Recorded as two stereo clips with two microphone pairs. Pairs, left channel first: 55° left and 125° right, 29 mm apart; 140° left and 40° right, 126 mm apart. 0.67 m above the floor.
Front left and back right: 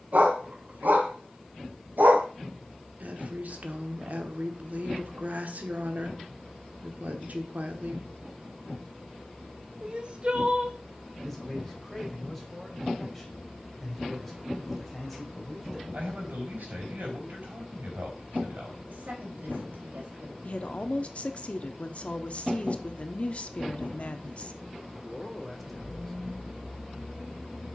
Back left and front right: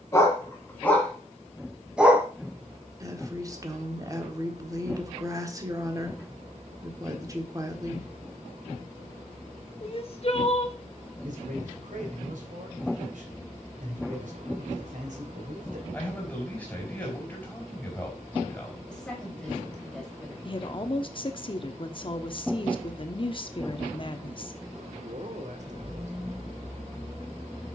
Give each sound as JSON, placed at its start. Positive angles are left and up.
{"t": 0.1, "sound": "a dog barking", "azimuth_deg": -155, "distance_m": 2.5}
{"t": 3.0, "sound": "a woman speaking", "azimuth_deg": -100, "distance_m": 1.4}
{"t": 9.8, "sound": "crying", "azimuth_deg": 180, "distance_m": 0.9}
{"t": 11.2, "sound": "a man speaking", "azimuth_deg": -30, "distance_m": 3.0}
{"t": 15.9, "sound": "a man speaking", "azimuth_deg": -145, "distance_m": 4.0}
{"t": 18.9, "sound": "a woman speaking", "azimuth_deg": -140, "distance_m": 3.5}
{"t": 20.4, "sound": "a woman speaking", "azimuth_deg": 95, "distance_m": 1.0}
{"t": 24.8, "sound": "a man speaking", "azimuth_deg": -30, "distance_m": 1.9}